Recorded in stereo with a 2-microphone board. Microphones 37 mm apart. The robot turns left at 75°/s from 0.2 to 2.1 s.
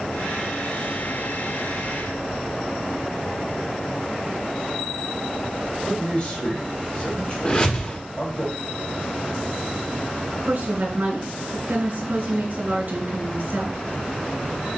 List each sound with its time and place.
5.8 s a man speaking: 30° left (ahead or behind), 3 m
7.5 s a whoosh: 30° left (ahead or behind), 1.3 m
10.4 s a woman speaking: 55° right (ahead or behind), 2 m